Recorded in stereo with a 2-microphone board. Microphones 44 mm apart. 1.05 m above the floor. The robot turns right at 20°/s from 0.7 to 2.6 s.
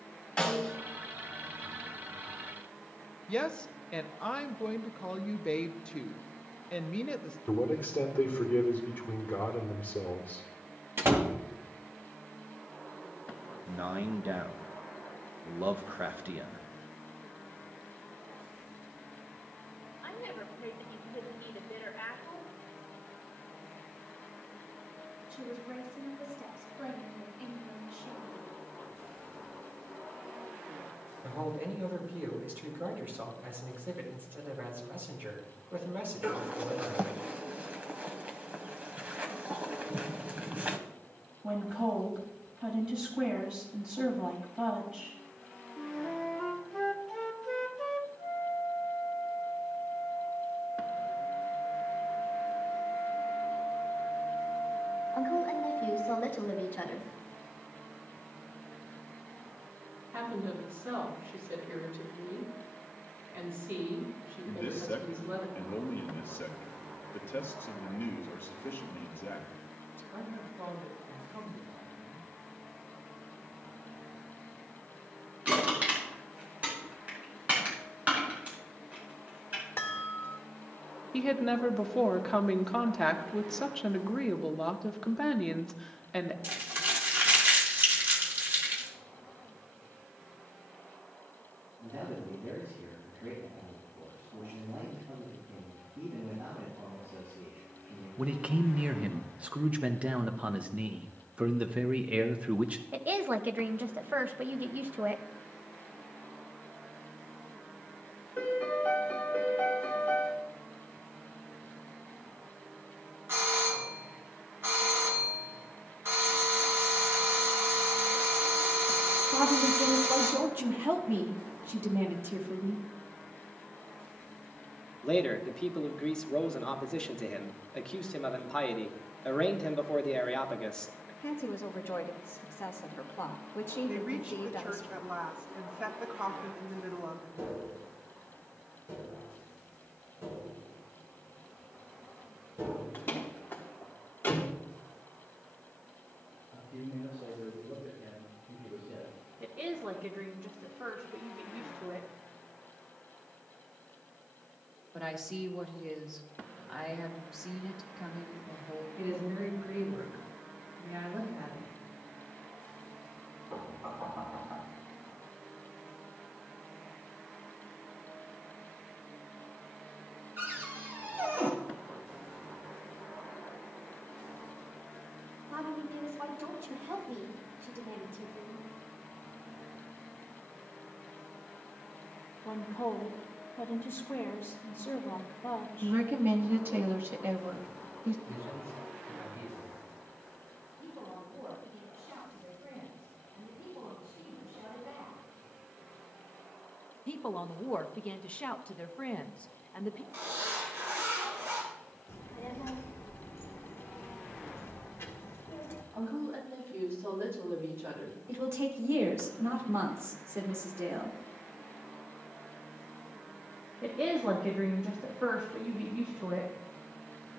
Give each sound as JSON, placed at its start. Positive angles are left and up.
{"t": 0.4, "sound": "a snare drum", "side_deg": 20, "distance_m": 5.5}
{"t": 3.3, "sound": "a woman speaking", "side_deg": 20, "distance_m": 0.5}
{"t": 7.5, "sound": "a man speaking", "side_deg": 50, "distance_m": 1.3}
{"t": 11.0, "sound": "a door slam", "side_deg": -65, "distance_m": 1.1}
{"t": 13.7, "sound": "a man speaking", "side_deg": -50, "distance_m": 0.7}
{"t": 20.0, "sound": "a woman speaking", "side_deg": 60, "distance_m": 1.7}
{"t": 25.3, "sound": "a woman speaking", "side_deg": -30, "distance_m": 6.0}
{"t": 31.2, "sound": "a man speaking", "side_deg": -55, "distance_m": 3.5}
{"t": 36.2, "sound": "a bird", "side_deg": -35, "distance_m": 1.0}
{"t": 41.4, "sound": "a woman speaking", "side_deg": -25, "distance_m": 5.5}
{"t": 45.8, "sound": "a flute", "side_deg": 5, "distance_m": 0.9}
{"t": 48.2, "sound": "a flute", "side_deg": -45, "distance_m": 2.5}
{"t": 55.1, "sound": "a woman speaking", "side_deg": 35, "distance_m": 2.5}
{"t": 60.1, "sound": "a woman speaking", "side_deg": -60, "distance_m": 6.0}
{"t": 64.5, "sound": "a man speaking", "side_deg": 55, "distance_m": 1.3}
{"t": 70.1, "sound": "a man speaking", "side_deg": -80, "distance_m": 5.5}
{"t": 75.5, "sound": "crushing", "side_deg": -40, "distance_m": 5.5}
{"t": 79.8, "sound": "a chime", "side_deg": 55, "distance_m": 1.4}
{"t": 81.1, "sound": "a woman speaking", "side_deg": 10, "distance_m": 0.8}
{"t": 86.4, "sound": "crumpling", "side_deg": -55, "distance_m": 2.5}
{"t": 91.8, "sound": "a man speaking", "side_deg": -80, "distance_m": 6.0}
{"t": 98.2, "sound": "a man speaking", "side_deg": -30, "distance_m": 0.6}
{"t": 102.9, "sound": "a woman speaking", "side_deg": -45, "distance_m": 0.7}
{"t": 108.4, "sound": "a piano", "side_deg": 35, "distance_m": 1.8}
{"t": 113.3, "sound": "a doorbell", "side_deg": -65, "distance_m": 2.5}
{"t": 119.3, "sound": "a woman speaking", "side_deg": -65, "distance_m": 1.7}
{"t": 125.0, "sound": "a man speaking", "side_deg": 20, "distance_m": 1.0}
{"t": 131.2, "sound": "a woman speaking", "side_deg": 60, "distance_m": 1.2}
{"t": 133.9, "sound": "a woman speaking", "side_deg": -30, "distance_m": 1.2}
{"t": 137.4, "sound": "tapping", "side_deg": -75, "distance_m": 4.0}
{"t": 142.9, "sound": "a door slam", "side_deg": 50, "distance_m": 1.3}
{"t": 146.5, "sound": "a man speaking", "side_deg": -70, "distance_m": 4.5}
{"t": 149.4, "sound": "a woman speaking", "side_deg": -45, "distance_m": 1.2}
{"t": 154.9, "sound": "a woman speaking", "side_deg": -15, "distance_m": 1.6}
{"t": 159.0, "sound": "a woman speaking", "side_deg": -75, "distance_m": 6.5}
{"t": 163.5, "sound": "knocking", "side_deg": -80, "distance_m": 6.5}
{"t": 170.4, "sound": "a cupboard door", "side_deg": -60, "distance_m": 2.5}
{"t": 175.5, "sound": "a woman speaking", "side_deg": -70, "distance_m": 3.5}
{"t": 182.4, "sound": "a woman speaking", "side_deg": 60, "distance_m": 1.5}
{"t": 185.8, "sound": "a woman speaking", "side_deg": -60, "distance_m": 1.4}
{"t": 188.3, "sound": "a man speaking", "side_deg": -75, "distance_m": 5.5}
{"t": 190.8, "sound": "a woman speaking", "side_deg": -85, "distance_m": 4.0}
{"t": 197.1, "sound": "a woman speaking", "side_deg": 30, "distance_m": 0.7}
{"t": 200.1, "sound": "a zipper", "side_deg": -80, "distance_m": 5.0}
{"t": 202.1, "sound": "a child speaking", "side_deg": 75, "distance_m": 1.4}
{"t": 205.9, "sound": "a woman speaking", "side_deg": -70, "distance_m": 6.5}
{"t": 208.3, "sound": "a woman speaking", "side_deg": -75, "distance_m": 2.5}
{"t": 213.8, "sound": "a woman speaking", "side_deg": -30, "distance_m": 1.6}